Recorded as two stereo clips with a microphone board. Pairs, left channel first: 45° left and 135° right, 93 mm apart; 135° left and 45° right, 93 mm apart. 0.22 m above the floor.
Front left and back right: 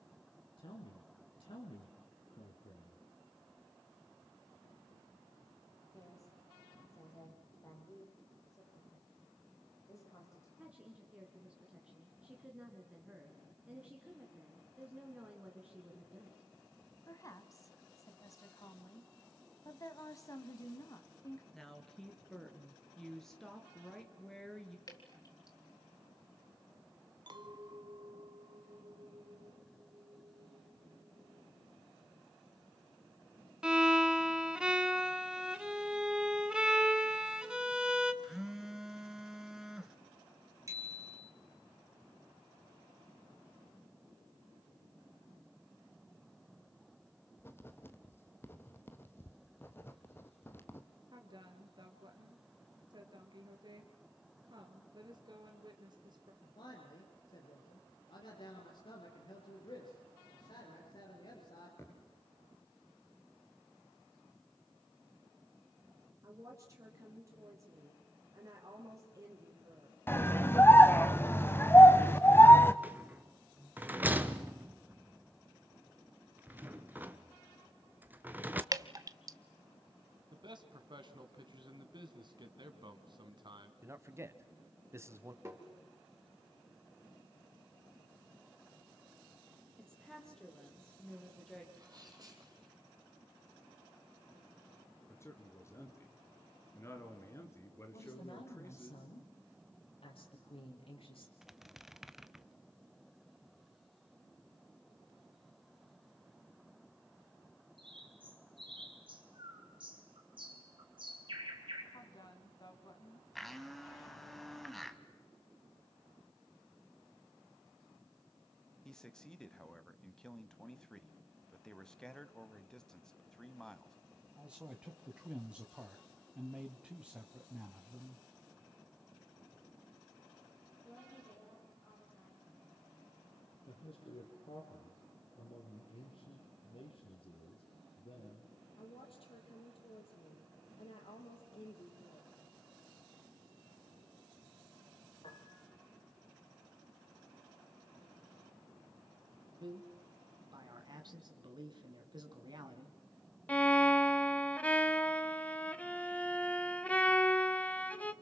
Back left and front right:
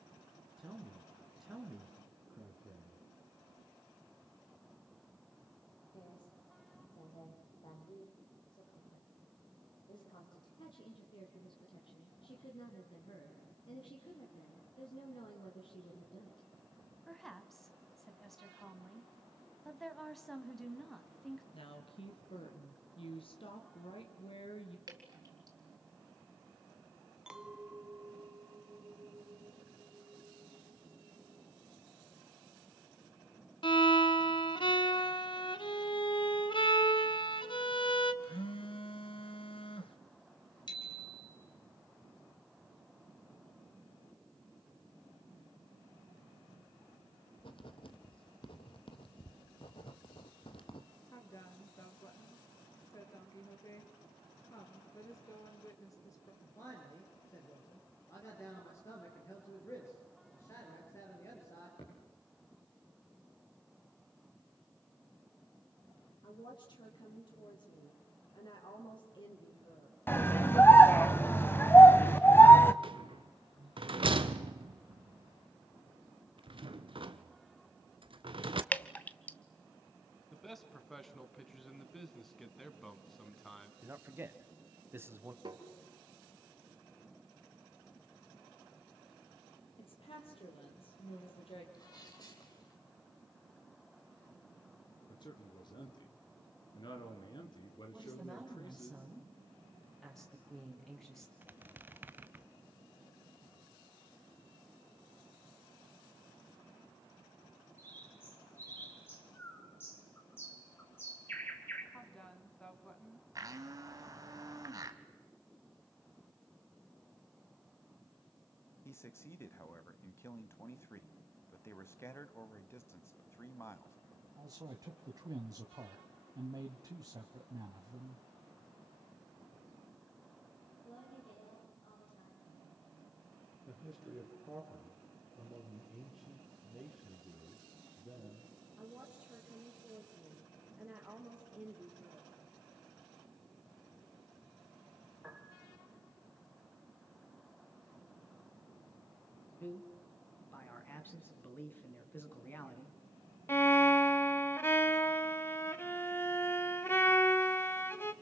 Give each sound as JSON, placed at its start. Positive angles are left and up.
{"t": 0.6, "sound": "a man speaking", "azimuth_deg": 35, "distance_m": 3.0}
{"t": 5.9, "sound": "a woman speaking", "azimuth_deg": 100, "distance_m": 8.5}
{"t": 10.6, "sound": "a woman speaking", "azimuth_deg": 150, "distance_m": 3.0}
{"t": 17.1, "sound": "a woman speaking", "azimuth_deg": 50, "distance_m": 1.8}
{"t": 21.5, "sound": "a woman speaking", "azimuth_deg": 130, "distance_m": 3.5}
{"t": 24.9, "sound": "dripping", "azimuth_deg": 0, "distance_m": 4.0}
{"t": 27.3, "sound": "a clink", "azimuth_deg": -125, "distance_m": 1.3}
{"t": 33.6, "sound": "a violin", "azimuth_deg": 145, "distance_m": 1.0}
{"t": 38.2, "sound": "a phone buzzing", "azimuth_deg": 140, "distance_m": 1.4}
{"t": 40.7, "sound": "a bicycle bell", "azimuth_deg": 170, "distance_m": 3.0}
{"t": 47.4, "sound": "writing", "azimuth_deg": 110, "distance_m": 1.3}
{"t": 51.1, "sound": "a woman speaking", "azimuth_deg": -175, "distance_m": 3.5}
{"t": 56.4, "sound": "a man speaking", "azimuth_deg": 75, "distance_m": 5.0}
{"t": 61.8, "sound": "a thud", "azimuth_deg": 105, "distance_m": 9.0}
{"t": 66.2, "sound": "a woman speaking", "azimuth_deg": 170, "distance_m": 5.5}
{"t": 70.1, "sound": "a scream", "azimuth_deg": 85, "distance_m": 1.1}
{"t": 72.8, "sound": "a rattle", "azimuth_deg": -65, "distance_m": 1.3}
{"t": 78.7, "sound": "dripping", "azimuth_deg": -160, "distance_m": 0.9}
{"t": 80.3, "sound": "a man speaking", "azimuth_deg": -140, "distance_m": 2.5}
{"t": 83.8, "sound": "a man speaking", "azimuth_deg": -95, "distance_m": 1.2}
{"t": 85.5, "sound": "tapping", "azimuth_deg": -80, "distance_m": 3.5}
{"t": 89.8, "sound": "a woman speaking", "azimuth_deg": 125, "distance_m": 6.5}
{"t": 91.7, "sound": "a sneeze", "azimuth_deg": 180, "distance_m": 7.5}
{"t": 95.1, "sound": "a man speaking", "azimuth_deg": 100, "distance_m": 3.5}
{"t": 97.9, "sound": "a woman speaking", "azimuth_deg": 50, "distance_m": 7.0}
{"t": 101.4, "sound": "a squeak", "azimuth_deg": -55, "distance_m": 0.6}
{"t": 107.8, "sound": "a bird", "azimuth_deg": -160, "distance_m": 4.0}
{"t": 111.9, "sound": "a woman speaking", "azimuth_deg": 55, "distance_m": 1.9}
{"t": 113.3, "sound": "a blender", "azimuth_deg": -45, "distance_m": 1.7}
{"t": 118.8, "sound": "a man speaking", "azimuth_deg": 120, "distance_m": 1.1}
{"t": 124.4, "sound": "a man speaking", "azimuth_deg": -60, "distance_m": 1.4}
{"t": 130.8, "sound": "a woman speaking", "azimuth_deg": 120, "distance_m": 10.0}
{"t": 133.7, "sound": "a man speaking", "azimuth_deg": 45, "distance_m": 4.0}
{"t": 138.8, "sound": "a woman speaking", "azimuth_deg": 30, "distance_m": 6.0}
{"t": 145.2, "sound": "a piano", "azimuth_deg": 40, "distance_m": 6.5}
{"t": 149.6, "sound": "a man speaking", "azimuth_deg": -160, "distance_m": 3.0}
{"t": 153.5, "sound": "a violin", "azimuth_deg": 100, "distance_m": 0.9}